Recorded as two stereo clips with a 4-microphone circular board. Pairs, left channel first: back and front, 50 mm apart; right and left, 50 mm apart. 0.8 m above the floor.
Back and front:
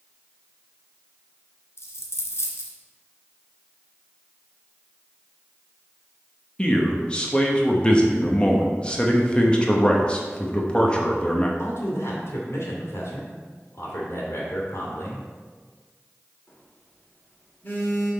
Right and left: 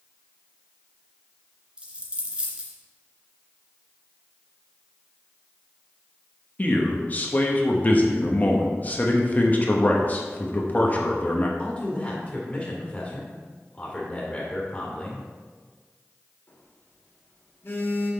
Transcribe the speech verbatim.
Here, slaves were busy in a moment setting things to rights for the departure of their master. I'll do that with your permission, Professor, offered Ned Rector promptly.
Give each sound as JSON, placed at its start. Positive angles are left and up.
{"t": 1.8, "sound": "a dropped coin", "azimuth_deg": 160, "distance_m": 2.0}
{"t": 6.6, "sound": "a man speaking", "azimuth_deg": -120, "distance_m": 1.1}
{"t": 11.6, "sound": "a man speaking", "azimuth_deg": -155, "distance_m": 2.0}
{"t": 16.5, "sound": "a phone buzzing", "azimuth_deg": -130, "distance_m": 2.0}